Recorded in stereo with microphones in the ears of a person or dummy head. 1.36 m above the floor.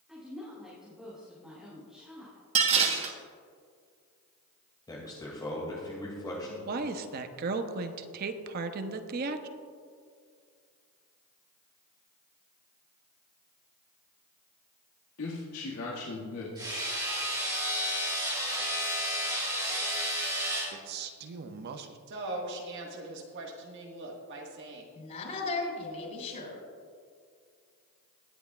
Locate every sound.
0.1 s a woman speaking: centre (ahead or behind), 3.5 m
2.5 s dishes clattering: 35° right (ahead or behind), 1.0 m
4.9 s a man speaking: 20° left (ahead or behind), 2.5 m
6.7 s a woman speaking: 55° right (ahead or behind), 0.8 m
15.2 s a man speaking: 75° left (ahead or behind), 2.0 m
16.6 s hammering: 20° right (ahead or behind), 3.5 m
20.7 s a man speaking: 50° right (ahead or behind), 0.7 m
22.1 s a woman speaking: 60° right (ahead or behind), 1.7 m
24.9 s a woman speaking: 40° left (ahead or behind), 3 m